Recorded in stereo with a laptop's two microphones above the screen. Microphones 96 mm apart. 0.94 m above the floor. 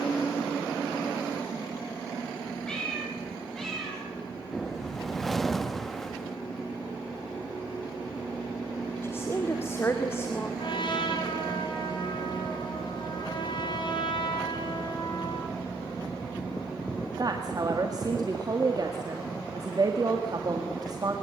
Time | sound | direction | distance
2.7 | a cat meowing | 10° left (ahead or behind) | 8 m
4.5 | a whoosh | 5° left (ahead or behind) | 0.8 m
9.0 | a woman speaking | 25° left (ahead or behind) | 2 m
10.6 | a trumpet | 55° left (ahead or behind) | 3.5 m
17.2 | a woman speaking | 40° right (ahead or behind) | 2 m